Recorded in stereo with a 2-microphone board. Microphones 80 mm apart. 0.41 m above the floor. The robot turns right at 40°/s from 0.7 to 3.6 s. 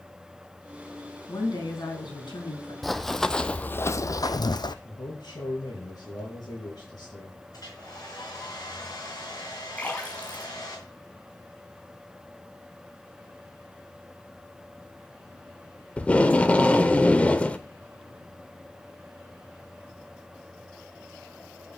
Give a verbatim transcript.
One day as I was returning from don't show them as long as they wish to stay.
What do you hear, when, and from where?
1.3 s a woman speaking: 40° left, 4.5 m; by 2.7 s 95° left, 4.5 m
2.8 s running footsteps: centre (ahead or behind), 0.6 m; by 4.7 s 65° left (ahead or behind), 0.8 m
4.8 s a man speaking: 50° left (ahead or behind), 5.5 m
7.5 s a hair dryer: 50° left (ahead or behind), 5.5 m
9.8 s a splash: 20° left (ahead or behind), 4 m
16.0 s tape being pulled: 15° left (ahead or behind), 0.8 m